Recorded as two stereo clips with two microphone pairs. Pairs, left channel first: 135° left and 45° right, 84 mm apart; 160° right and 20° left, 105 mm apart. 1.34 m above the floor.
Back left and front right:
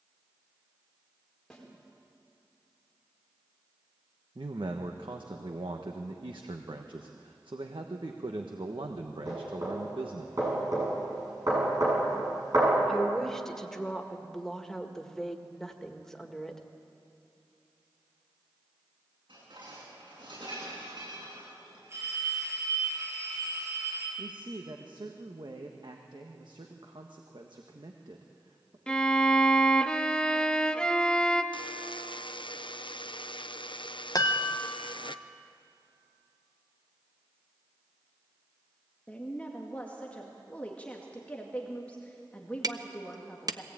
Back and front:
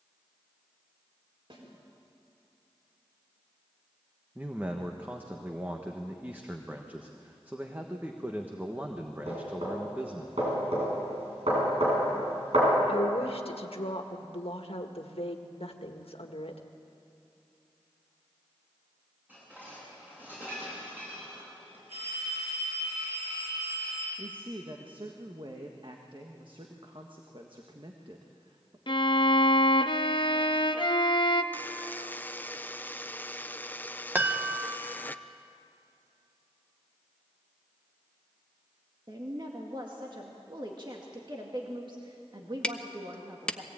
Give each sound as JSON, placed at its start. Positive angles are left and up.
{"t": 1.5, "sound": "a snare drum", "azimuth_deg": 50, "distance_m": 5.0}
{"t": 4.3, "sound": "a man speaking", "azimuth_deg": -55, "distance_m": 1.2}
{"t": 9.3, "sound": "knocking", "azimuth_deg": 5, "distance_m": 8.0}
{"t": 12.9, "sound": "a woman speaking", "azimuth_deg": -140, "distance_m": 1.8}
{"t": 19.3, "sound": "dishes clattering", "azimuth_deg": -55, "distance_m": 9.5}
{"t": 21.9, "sound": "a phone ringing", "azimuth_deg": 10, "distance_m": 7.5}
{"t": 24.2, "sound": "a man speaking", "azimuth_deg": -20, "distance_m": 1.4}
{"t": 28.9, "sound": "a violin", "azimuth_deg": -145, "distance_m": 0.8}
{"t": 31.5, "sound": "a buzzer", "azimuth_deg": 130, "distance_m": 0.6}
{"t": 34.1, "sound": "a chime", "azimuth_deg": 90, "distance_m": 1.2}
{"t": 39.1, "sound": "a woman speaking", "azimuth_deg": 60, "distance_m": 2.0}
{"t": 42.6, "sound": "hammering", "azimuth_deg": -80, "distance_m": 0.7}